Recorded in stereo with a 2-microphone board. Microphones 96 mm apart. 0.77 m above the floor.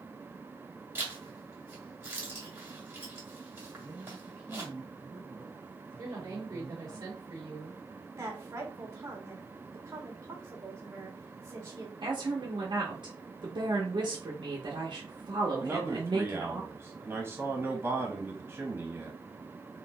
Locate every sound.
0.9 s a zipper: 25° right (ahead or behind), 1.5 m
3.8 s a woman speaking: 15° right (ahead or behind), 1.6 m
6.0 s a woman speaking: 45° right (ahead or behind), 2 m
8.2 s a woman speaking: 30° right (ahead or behind), 1.9 m
12.0 s a woman speaking: 55° right (ahead or behind), 0.8 m
15.6 s a man speaking: 20° right (ahead or behind), 0.8 m